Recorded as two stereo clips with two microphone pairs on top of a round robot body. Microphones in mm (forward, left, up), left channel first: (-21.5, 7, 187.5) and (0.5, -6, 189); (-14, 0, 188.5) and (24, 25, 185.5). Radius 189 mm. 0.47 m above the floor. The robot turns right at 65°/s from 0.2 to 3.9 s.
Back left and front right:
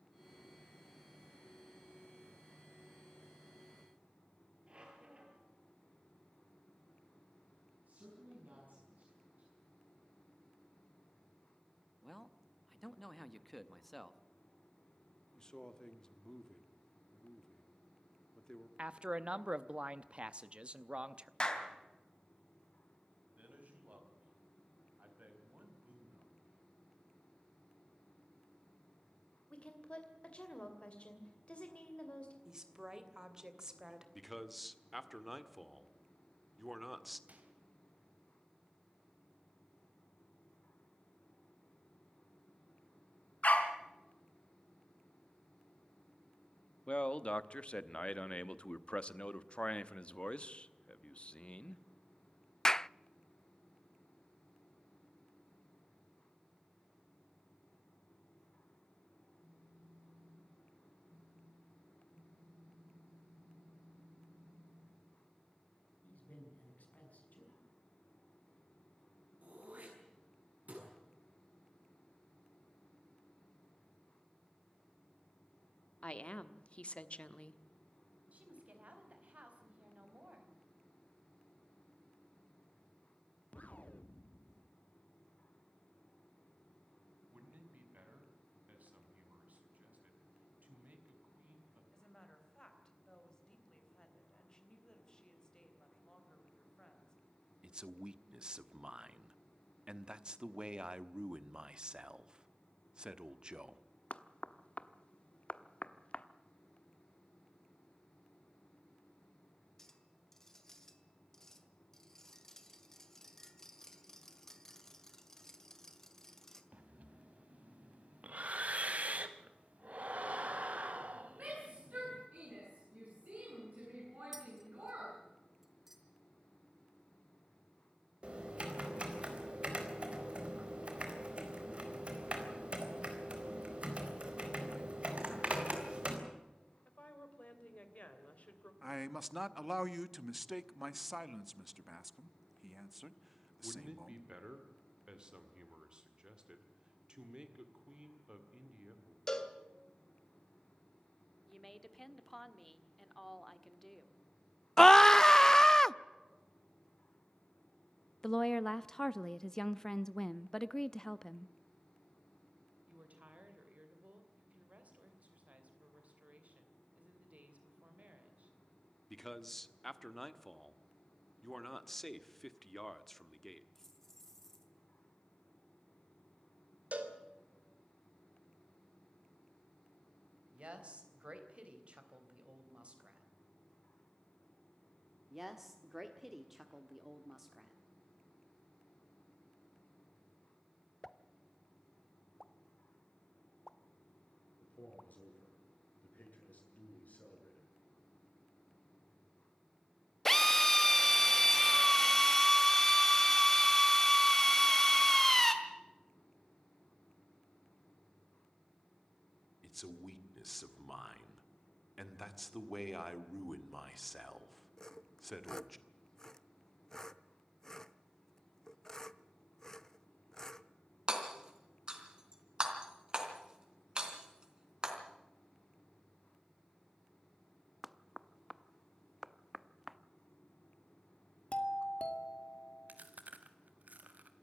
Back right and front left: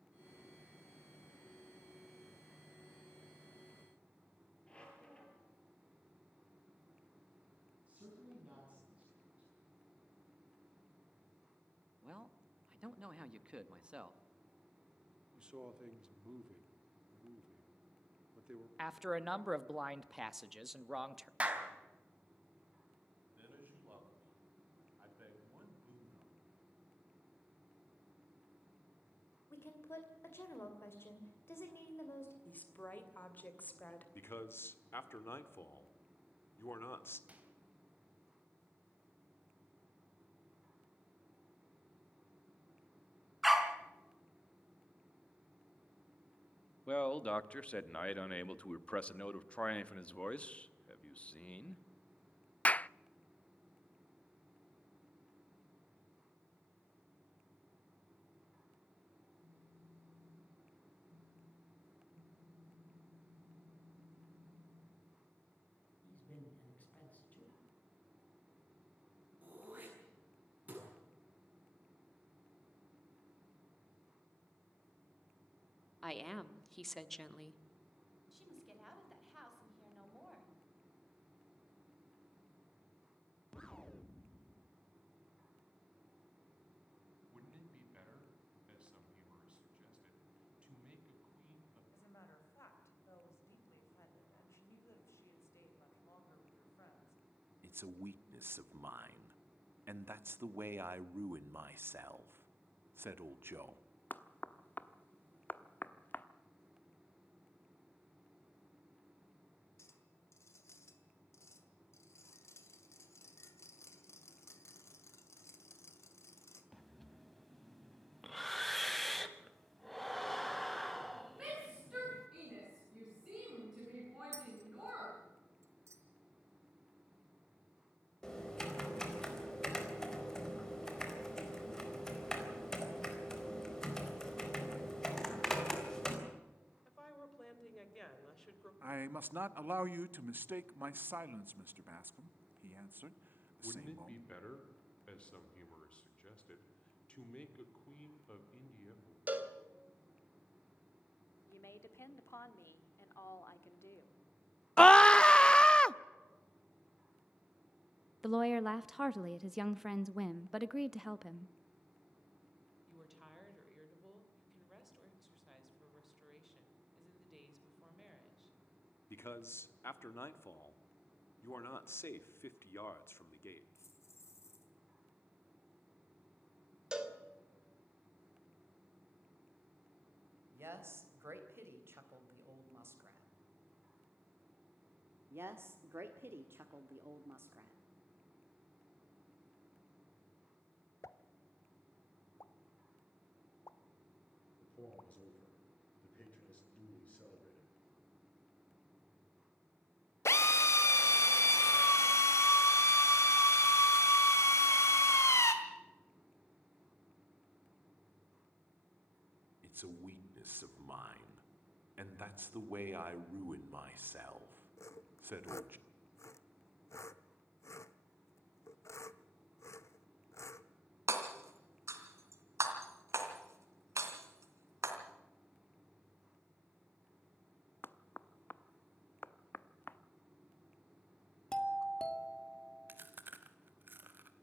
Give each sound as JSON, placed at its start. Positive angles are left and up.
{"t": 4.7, "sound": "a squeak", "azimuth_deg": -75, "distance_m": 4.5}
{"t": 7.9, "sound": "a man speaking", "azimuth_deg": -25, "distance_m": 6.0}
{"t": 12.0, "sound": "a man speaking", "azimuth_deg": 75, "distance_m": 1.4}
{"t": 15.3, "sound": "a man speaking", "azimuth_deg": 95, "distance_m": 2.0}
{"t": 18.8, "sound": "a man speaking", "azimuth_deg": -40, "distance_m": 1.0}
{"t": 21.4, "sound": "a clap", "azimuth_deg": 95, "distance_m": 3.5}
{"t": 23.4, "sound": "a man speaking", "azimuth_deg": -15, "distance_m": 4.5}
{"t": 29.5, "sound": "a woman speaking", "azimuth_deg": -175, "distance_m": 2.5}
{"t": 32.5, "sound": "a woman speaking", "azimuth_deg": -95, "distance_m": 3.0}
{"t": 34.1, "sound": "a man speaking", "azimuth_deg": -115, "distance_m": 1.7}
{"t": 37.3, "sound": "a microwave", "azimuth_deg": -25, "distance_m": 3.0}
{"t": 43.4, "sound": "a dog barking", "azimuth_deg": 120, "distance_m": 1.9}
{"t": 46.9, "sound": "a man speaking", "azimuth_deg": 155, "distance_m": 1.3}
{"t": 52.6, "sound": "a clap", "azimuth_deg": -175, "distance_m": 0.5}
{"t": 59.2, "sound": "a phone buzzing", "azimuth_deg": 0, "distance_m": 8.0}
{"t": 66.0, "sound": "a man speaking", "azimuth_deg": 155, "distance_m": 6.0}
{"t": 69.4, "sound": "throat clearing", "azimuth_deg": -20, "distance_m": 7.0}
{"t": 76.0, "sound": "a woman speaking", "azimuth_deg": 130, "distance_m": 1.5}
{"t": 78.3, "sound": "a woman speaking", "azimuth_deg": -50, "distance_m": 4.5}
{"t": 83.5, "sound": "an explosion", "azimuth_deg": 140, "distance_m": 0.6}
{"t": 87.3, "sound": "a man speaking", "azimuth_deg": -30, "distance_m": 4.0}
{"t": 91.9, "sound": "a woman speaking", "azimuth_deg": -150, "distance_m": 4.5}
{"t": 97.6, "sound": "a man speaking", "azimuth_deg": 20, "distance_m": 1.2}
{"t": 104.1, "sound": "knocking", "azimuth_deg": 170, "distance_m": 1.3}
{"t": 109.8, "sound": "a clink", "azimuth_deg": -140, "distance_m": 2.5}
{"t": 116.7, "sound": "breathing", "azimuth_deg": -60, "distance_m": 0.9}
{"t": 121.4, "sound": "a shout", "azimuth_deg": -40, "distance_m": 10.0}
{"t": 124.3, "sound": "tapping", "azimuth_deg": 45, "distance_m": 5.0}
{"t": 128.2, "sound": "typing on a keyboard", "azimuth_deg": -70, "distance_m": 4.5}
{"t": 135.2, "sound": "a zipper", "azimuth_deg": -65, "distance_m": 3.5}
{"t": 136.8, "sound": "a woman speaking", "azimuth_deg": 135, "distance_m": 3.5}
{"t": 138.8, "sound": "a man speaking", "azimuth_deg": 55, "distance_m": 1.2}
{"t": 143.6, "sound": "a man speaking", "azimuth_deg": -80, "distance_m": 2.0}
{"t": 149.3, "sound": "a cowbell", "azimuth_deg": 85, "distance_m": 2.5}
{"t": 151.5, "sound": "a woman speaking", "azimuth_deg": -130, "distance_m": 1.5}
{"t": 154.8, "sound": "a scream", "azimuth_deg": 165, "distance_m": 0.7}
{"t": 158.2, "sound": "a woman speaking", "azimuth_deg": 105, "distance_m": 0.8}
{"t": 162.9, "sound": "a woman speaking", "azimuth_deg": -50, "distance_m": 3.0}
{"t": 169.1, "sound": "a man speaking", "azimuth_deg": -135, "distance_m": 1.5}
{"t": 173.8, "sound": "keys jangling", "azimuth_deg": -135, "distance_m": 3.0}
{"t": 176.9, "sound": "a cowbell", "azimuth_deg": -35, "distance_m": 3.0}
{"t": 180.5, "sound": "a woman speaking", "azimuth_deg": 5, "distance_m": 4.0}
{"t": 185.3, "sound": "a woman speaking", "azimuth_deg": 50, "distance_m": 1.6}
{"t": 191.0, "sound": "a pop", "azimuth_deg": -140, "distance_m": 0.7}
{"t": 194.6, "sound": "a man speaking", "azimuth_deg": 155, "distance_m": 8.5}
{"t": 200.2, "sound": "a drill", "azimuth_deg": -135, "distance_m": 2.0}
{"t": 209.6, "sound": "a man speaking", "azimuth_deg": 65, "distance_m": 2.0}
{"t": 214.8, "sound": "sawing", "azimuth_deg": -140, "distance_m": 0.8}
{"t": 221.1, "sound": "hammering", "azimuth_deg": 25, "distance_m": 3.5}
{"t": 227.8, "sound": "knocking", "azimuth_deg": -120, "distance_m": 0.9}
{"t": 231.5, "sound": "a doorbell", "azimuth_deg": 145, "distance_m": 3.0}
{"t": 232.9, "sound": "chewing", "azimuth_deg": -15, "distance_m": 0.5}